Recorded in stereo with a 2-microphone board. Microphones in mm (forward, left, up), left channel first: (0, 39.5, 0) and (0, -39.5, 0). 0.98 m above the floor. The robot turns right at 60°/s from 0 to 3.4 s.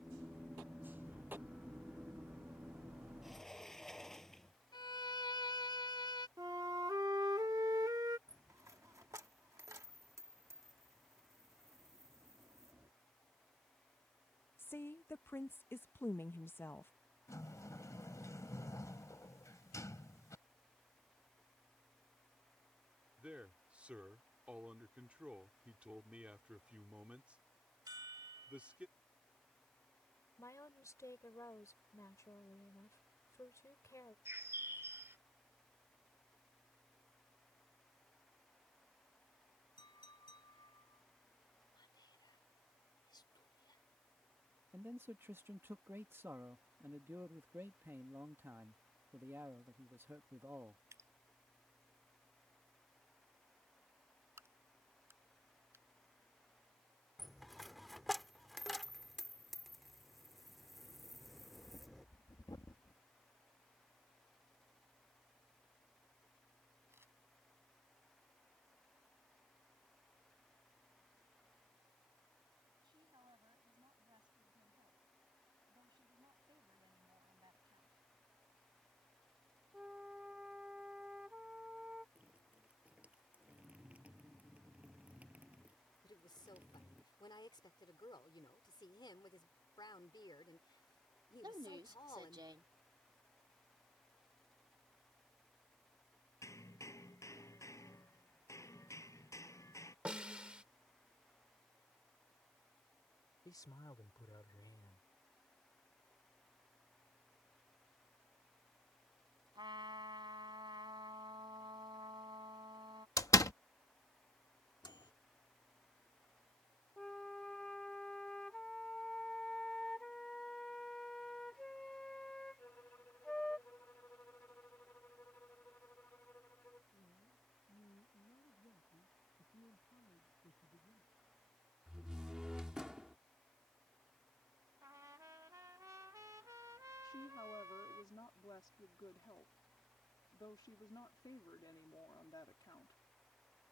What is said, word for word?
See, the prince is pluming himself. There, sir, all under control, he told me after a few moments. The skip... My own mistake arose, naturally enough, for two characters. And then Sir Tristram took great sorrow, and endured with great pain long time, for the arrow that he was hurt withal. So funny. When I expected a girl, you know, to see him with his brown beard, and he was no so news, tall said and... Jane. She smiled and put out her hand. She, however, was not blessed with good health, though she was not favored any more on that account.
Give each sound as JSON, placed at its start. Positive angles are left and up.
{"t": 3.2, "sound": "a sliding door", "side_deg": -5}
{"t": 4.7, "sound": "a violin", "side_deg": 80}
{"t": 6.4, "sound": "a flute", "side_deg": -55}
{"t": 8.3, "sound": "a dropped coin", "side_deg": -45}
{"t": 14.6, "sound": "a woman speaking", "side_deg": 30}
{"t": 17.3, "sound": "a sliding door", "side_deg": 45}
{"t": 23.2, "sound": "a man speaking", "side_deg": -15}
{"t": 27.9, "sound": "a chime", "side_deg": -55}
{"t": 30.4, "sound": "a woman speaking", "side_deg": 40}
{"t": 34.2, "sound": "a bird", "side_deg": -35}
{"t": 39.8, "sound": "a clink", "side_deg": 75}
{"t": 41.7, "sound": "whispering", "side_deg": 70}
{"t": 44.7, "sound": "a man speaking", "side_deg": -30}
{"t": 50.9, "sound": "dripping", "side_deg": -40}
{"t": 54.4, "sound": "a crack", "side_deg": -35}
{"t": 57.2, "sound": "a dropped coin", "side_deg": 0}
{"t": 61.5, "sound": "breathing", "side_deg": 55}
{"t": 66.9, "sound": "a camera shutter", "side_deg": -30}
{"t": 72.8, "sound": "a woman speaking", "side_deg": -75}
{"t": 79.7, "sound": "a flute", "side_deg": -10}
{"t": 82.2, "sound": "dripping", "side_deg": -20}
{"t": 86.0, "sound": "a woman speaking", "side_deg": 70}
{"t": 91.4, "sound": "a woman speaking", "side_deg": -70}
{"t": 96.4, "sound": "hammering", "side_deg": 40}
{"t": 100.0, "sound": "a snare drum", "side_deg": -15}
{"t": 103.5, "sound": "a man speaking", "side_deg": 55}
{"t": 109.5, "sound": "a trumpet", "side_deg": -75}
{"t": 113.2, "sound": "a door slam", "side_deg": 45}
{"t": 114.8, "sound": "a microwave", "side_deg": 70}
{"t": 117.0, "sound": "a flute", "side_deg": 10}
{"t": 122.6, "sound": "a violin", "side_deg": 30}
{"t": 126.9, "sound": "a man speaking", "side_deg": 90}
{"t": 131.9, "sound": "a door slam", "side_deg": -10}
{"t": 134.8, "sound": "a trumpet", "side_deg": -40}
{"t": 137.0, "sound": "a woman speaking", "side_deg": 60}